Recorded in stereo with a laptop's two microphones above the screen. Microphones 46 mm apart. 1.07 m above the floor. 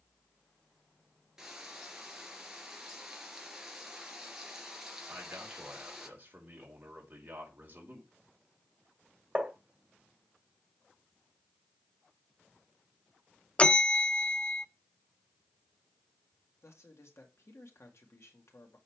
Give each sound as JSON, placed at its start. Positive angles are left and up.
{"t": 1.4, "sound": "frying", "side_deg": -10, "distance_m": 3.0}
{"t": 5.1, "sound": "a man speaking", "side_deg": -35, "distance_m": 5.0}
{"t": 9.3, "sound": "tapping", "side_deg": -25, "distance_m": 1.2}
{"t": 13.6, "sound": "a bell", "side_deg": 30, "distance_m": 0.6}
{"t": 16.6, "sound": "a man speaking", "side_deg": 70, "distance_m": 2.5}